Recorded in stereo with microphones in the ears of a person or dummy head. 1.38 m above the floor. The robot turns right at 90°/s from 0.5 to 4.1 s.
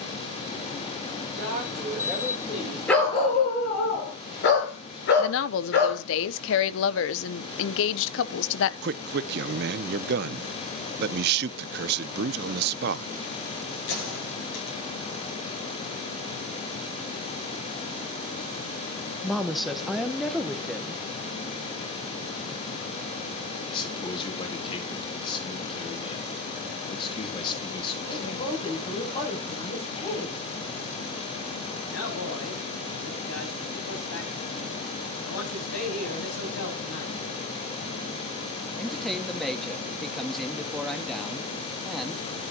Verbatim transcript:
The novels of those days carried lovers and engaged couples to that... Quick, quick, young man, your gun. Let me shoot the cursed brute on the spot. Mama says I am never with him. I suppose you're going to take her to the cemetery now. Excuse my speaking so clean. Now, boys, guys, push back. I want you to stay here in this hotel tonight. Entertain the Major if he comes in before I'm down, and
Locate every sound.
1.3 s a woman speaking: 80° right, 6 m; by 2.8 s 55° left, 6 m
2.9 s a dog barking: 5° left, 6.5 m; by 6.0 s 115° left, 6.5 m
5.2 s a woman speaking: 75° left (ahead or behind), 0.7 m
8.8 s a man speaking: 50° right (ahead or behind), 0.6 m
13.9 s a gunshot: 70° left (ahead or behind), 8.5 m
19.2 s a woman speaking: 5° left (ahead or behind), 1.2 m
23.7 s a man speaking: 30° left (ahead or behind), 3 m
28.1 s a woman speaking: 35° left (ahead or behind), 7 m
31.9 s a man speaking: 80° left, 8.5 m
38.8 s a man speaking: 5° left (ahead or behind), 1.5 m